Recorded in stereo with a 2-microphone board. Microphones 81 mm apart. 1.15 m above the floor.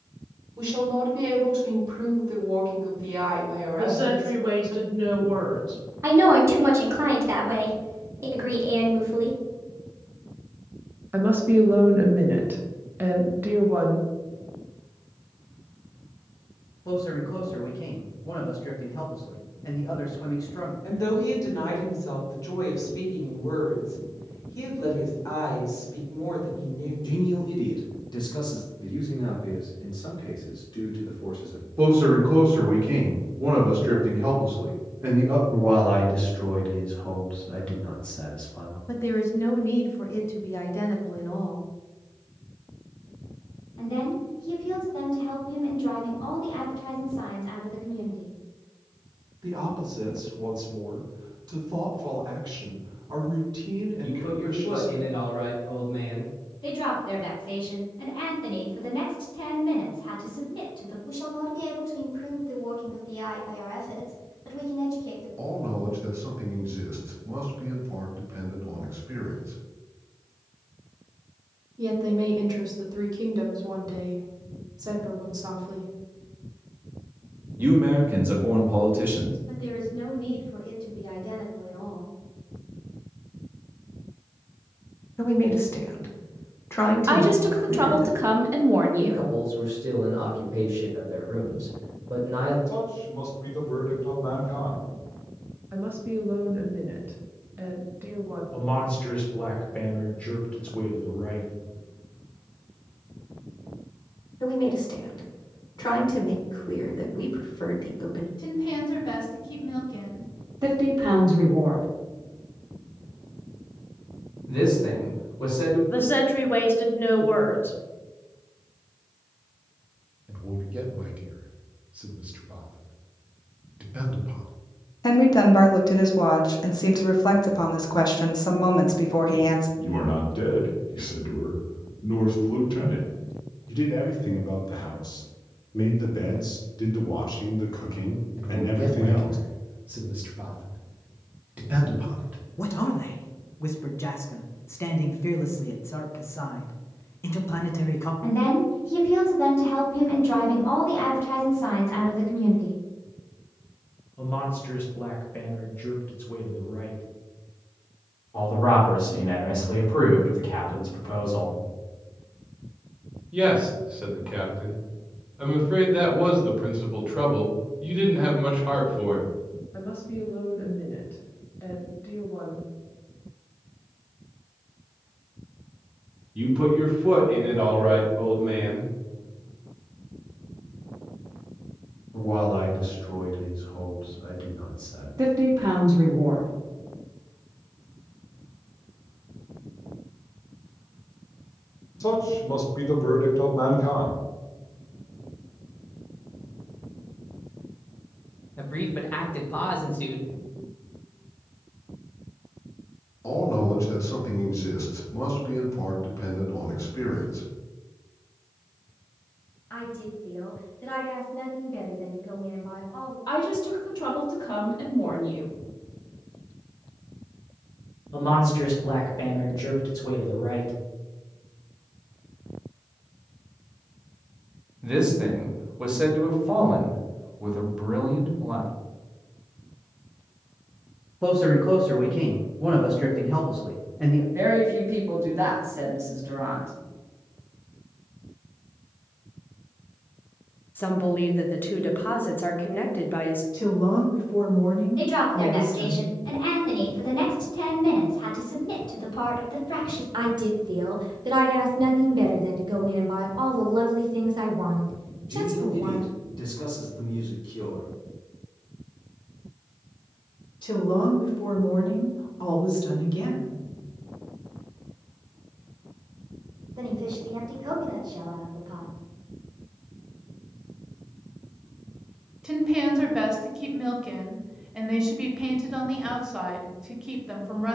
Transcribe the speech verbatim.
We shall not be able to improve the working of the eye by our A efforts. century wasted, no words. I know I'm too much inclined that way, agreed Anne ruefully. I must be alone a minute. And, dear one, Closer and closer we came, one of us drifting helplessly, and the other swimming strongly. And though he had denied himself the joy of speaking in words, he had let his eyes speak more than he knew. Genial Idiot discusses the using up is, in some cases, due to the forces of Closer and closer we came, one of us drifting helplessly, and the other. While I destroyed his hopes, I did not satisfy them. But there is no need for it to be identical in all. And then he appealed to them to help him in driving all the advertising signs out of the community. The opposites, once more, to thoughtful action are routine and You put your capricious. foot in it all right, old man. They dropped their vexation, and Anthony for the next ten minutes had to submit to the We shall not be able to improve the working of the eye by our efforts, but we can educate the All knowledge that something exists must be in part dependent on experience. Yet they may interest the three kingdoms one day, said Berwin softly. You Americans are born politicians. But there is no need for it to be identical in all. And we made a stand, trying to I just took the trouble to come and warn The you. couples were still in occupation of their rooms, but Niall. Such must be the verdict of mankind. I must be alone a minute. And, dear one. A monstrous black banner jerked its way to the right. And we made a stand, trying to make clear that we preferred the open. Tin pans are best to keep milk in. Fifty pounds reward. This thing was said to. The century wasted, no words. And what we get, my dear, said Mister Boffin, depend upon. Henry Dunbar looked at his watch and seemed to reflect upon this question some moments before he answered. You are not dead, he said to her, nor is the lieutenant. You did everything about the house. Made the beds, did the washing, the cooking, and, and everything else, dear, said Mister Boffin. Depend upon it. What are they? Whispered Jasper, standing fearlessly at Zartka's side. Interplanetary co- And then he appealed to them to help him in driving all the advertising signs out of the community. A monstrous black banner jerked its way to the right. All the robbers unanimously approved of the captain's proposal. Yes, said the captain. I'm afraid that was the principal trouble. You didn't have much heart for it. I must be alone a minute. And, dear one. You put your foot in it all right, old man. While I destroyed his hopes, I did not satisfy. Fifty pounds reward. Such must be the verdict of mankind. A brief but active pause ensued. All knowledge that something exists must be in part dependent on experience. I did feel that I'd ask nothing better than to go in and buy all the. I just took the trouble to come and warn you. A monstrous black banner jerked its way to the right. This thing was said to have fallen with a brilliant light. Closer and closer we came, one of us drifting helplessly, and the. Very few people do that, said Missus Durant. Some believe that the two deposits are connected by a. Till long before morning. They dropped their vexation, and Anthony for the next ten minutes had to submit to the part of the fractious. I did feel that I'd ask nothing better than to go in and buy all the lovely things I wanted. Just for one. Discusses the music cure. Till long before morning, all was done again. Then he fished the empty coconut shell out of the pot. Tin pans are best to keep milk in, and they should be painted on the outside to keep them from rusting.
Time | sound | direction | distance
0.6 | a woman speaking | 35° right (ahead or behind) | 1.1 m
3.8 | a woman speaking | 55° right (ahead or behind) | 0.9 m
6.0 | a woman speaking | 35° right (ahead or behind) | 0.9 m
11.1 | a woman speaking | 25° right (ahead or behind) | 0.6 m
16.9 | a man speaking | 45° left (ahead or behind) | 0.7 m
20.8 | a woman speaking | 45° left (ahead or behind) | 1.3 m
27.0 | a man speaking | 65° left (ahead or behind) | 0.5 m
28.8 | a man speaking | 70° left (ahead or behind) | 1.5 m
31.8 | a man speaking | 40° right (ahead or behind) | 0.9 m
35.5 | a man speaking | 15° left (ahead or behind) | 1.2 m
38.9 | a woman speaking | 35° left (ahead or behind) | 0.7 m
43.8 | a woman speaking | 75° left (ahead or behind) | 1.8 m
49.4 | a man speaking | 60° right (ahead or behind) | 1.1 m
54.0 | a man speaking | 85° left | 1.3 m
56.6 | a woman speaking | 80° left | 1.9 m
61.1 | a woman speaking | 50° left (ahead or behind) | 1.9 m
65.4 | a man speaking | 35° right (ahead or behind) | 1.0 m
71.8 | a woman speaking | 50° right (ahead or behind) | 0.9 m
77.6 | a man speaking | 25° right (ahead or behind) | 0.6 m
79.5 | a woman speaking | 80° left | 1.2 m
85.2 | a woman speaking | 30° left (ahead or behind) | 0.7 m
87.1 | a woman speaking | 35° right (ahead or behind) | 0.5 m
89.0 | a man speaking | 35° right (ahead or behind) | 1.0 m
92.7 | a man speaking | 40° left (ahead or behind) | 1.2 m
95.7 | a woman speaking | 25° right (ahead or behind) | 0.7 m
98.5 | a man speaking | 15° left (ahead or behind) | 0.6 m
104.4 | a woman speaking | 65° left (ahead or behind) | 0.9 m
108.4 | a woman speaking | 70° left (ahead or behind) | 1.1 m
110.6 | a woman speaking | 60° right (ahead or behind) | 0.6 m
114.5 | a man speaking | 65° left (ahead or behind) | 1.4 m
115.9 | a woman speaking | 25° left (ahead or behind) | 0.5 m
120.3 | a man speaking | 15° right (ahead or behind) | 0.5 m
125.0 | a woman speaking | 55° left (ahead or behind) | 0.5 m
129.8 | a man speaking | 90° left | 1.0 m
133.7 | a man speaking | 60° left (ahead or behind) | 0.8 m
138.4 | a man speaking | 20° right (ahead or behind) | 0.7 m
142.6 | a man speaking | 35° left (ahead or behind) | 0.5 m
148.2 | a woman speaking | 35° left (ahead or behind) | 0.9 m
154.2 | a man speaking | 25° left (ahead or behind) | 0.6 m
158.3 | a man speaking | 70° left (ahead or behind) | 1.7 m
163.3 | a man speaking | 10° right (ahead or behind) | 0.9 m
169.7 | a woman speaking | 30° left (ahead or behind) | 1.2 m
176.3 | a man speaking | 15° right (ahead or behind) | 0.8 m
182.1 | a man speaking | 80° left | 1.7 m
185.2 | a woman speaking | 45° right (ahead or behind) | 0.6 m
192.0 | a man speaking | 40° left (ahead or behind) | 0.6 m
198.6 | a man speaking | 25° left (ahead or behind) | 0.6 m
203.2 | a man speaking | 40° left (ahead or behind) | 1.0 m
209.7 | a woman speaking | 25° left (ahead or behind) | 1.3 m
213.3 | a woman speaking | 70° left (ahead or behind) | 1.7 m
218.1 | a man speaking | 70° left (ahead or behind) | 1.0 m
224.8 | a man speaking | 10° right (ahead or behind) | 0.8 m
231.2 | a man speaking | centre (ahead or behind) | 0.5 m
234.3 | a woman speaking | 35° right (ahead or behind) | 1.1 m
240.8 | a woman speaking | 25° left (ahead or behind) | 0.6 m
243.5 | a woman speaking | 60° left (ahead or behind) | 1.4 m
245.0 | a woman speaking | 70° left (ahead or behind) | 1.5 m
250.1 | a woman speaking | 65° right (ahead or behind) | 0.7 m
255.3 | a man speaking | 75° left (ahead or behind) | 2.0 m
260.6 | a woman speaking | 70° left (ahead or behind) | 0.9 m
266.8 | a woman speaking | 60° right (ahead or behind) | 0.9 m
272.4 | a woman speaking | 10° right (ahead or behind) | 0.8 m